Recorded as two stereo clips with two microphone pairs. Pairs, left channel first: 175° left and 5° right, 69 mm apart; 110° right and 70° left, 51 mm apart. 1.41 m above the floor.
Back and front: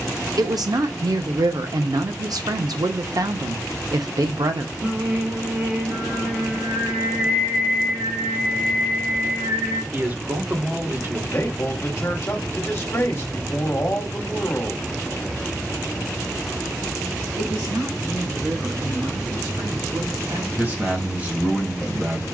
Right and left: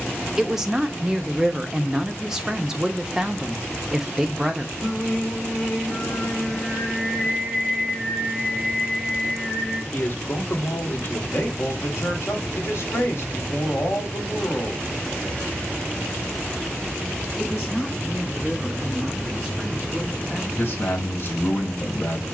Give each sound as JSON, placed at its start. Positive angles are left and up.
{"t": 0.4, "sound": "a woman speaking", "azimuth_deg": -5, "distance_m": 0.6}
{"t": 4.8, "sound": "singing", "azimuth_deg": -50, "distance_m": 1.4}
{"t": 9.9, "sound": "a man speaking", "azimuth_deg": -65, "distance_m": 1.2}
{"t": 11.3, "sound": "a man speaking", "azimuth_deg": -135, "distance_m": 1.4}
{"t": 17.4, "sound": "a woman speaking", "azimuth_deg": -5, "distance_m": 2.0}
{"t": 20.6, "sound": "a man speaking", "azimuth_deg": -70, "distance_m": 1.5}